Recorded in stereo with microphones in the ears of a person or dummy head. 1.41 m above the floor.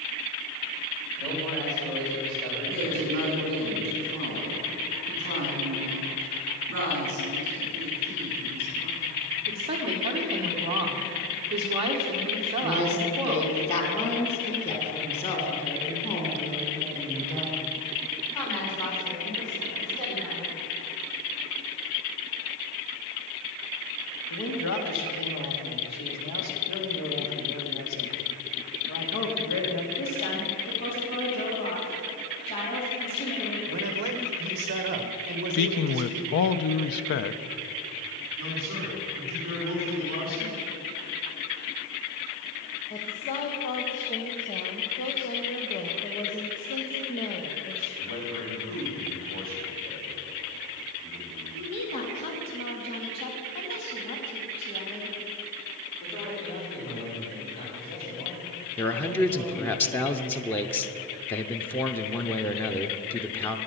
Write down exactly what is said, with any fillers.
No more asteroids were discovered. Yeah, it's not really to follow. Time runs and keep repeating. So It's like everything went wrong. His wife simply fell out yes, and they quarreled. that one's he kept for himself. Okay, bring it home, Dave. And uh, Come, Max Roxbury, let's let's get it done. when he dropped her, she came off, and she is now securely rowed off to York Mexico. Flying home, you brave enough. This done, the Porceloa drove aloft. Giles, piston through. When at length he sat up and was able Speaking to with speak. all due respect, Young sir, would you bear willful glasses? At the side fog stringed town, close under a bend, there was an extensive meadow, which The weather improved in the course of the day. The You need not come tomorrow, Johnny Chuck, unless you want to, she added. It's all for nothing, my lovely dame. Now tell me more. There are hundreds and perhaps thousands of lakes that have been formed in one way or another through the pow-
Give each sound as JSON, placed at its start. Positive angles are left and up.
{"t": 1.2, "sound": "a man speaking", "side_deg": 5, "distance_m": 5.0}
{"t": 2.7, "sound": "a woman speaking", "side_deg": -45, "distance_m": 3.0}
{"t": 9.5, "sound": "a woman speaking", "side_deg": -25, "distance_m": 1.7}
{"t": 12.6, "sound": "a woman speaking", "side_deg": 35, "distance_m": 3.0}
{"t": 18.3, "sound": "a woman speaking", "side_deg": 10, "distance_m": 5.0}
{"t": 24.3, "sound": "a man speaking", "side_deg": 75, "distance_m": 2.0}
{"t": 30.0, "sound": "a woman speaking", "side_deg": 40, "distance_m": 3.5}
{"t": 33.7, "sound": "a man speaking", "side_deg": -50, "distance_m": 1.3}
{"t": 35.5, "sound": "a man speaking", "side_deg": 60, "distance_m": 0.5}
{"t": 38.4, "sound": "a man speaking", "side_deg": -40, "distance_m": 5.0}
{"t": 42.9, "sound": "a woman speaking", "side_deg": 45, "distance_m": 1.2}
{"t": 48.0, "sound": "a man speaking", "side_deg": 50, "distance_m": 3.5}
{"t": 51.5, "sound": "a woman speaking", "side_deg": 40, "distance_m": 2.5}
{"t": 56.0, "sound": "a man speaking", "side_deg": 40, "distance_m": 4.5}
{"t": 58.8, "sound": "a man speaking", "side_deg": 10, "distance_m": 0.6}